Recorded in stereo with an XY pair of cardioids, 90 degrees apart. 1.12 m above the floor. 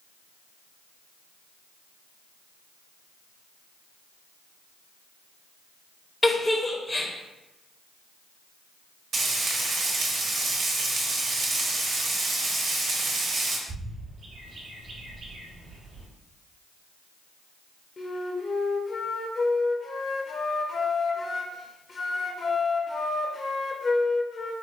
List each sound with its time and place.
6.2 s a giggle: 20° left, 0.8 m
9.1 s frying: 65° right, 1.1 m
13.7 s a bird: 55° right, 1.2 m
18.0 s a flute: 45° left, 0.9 m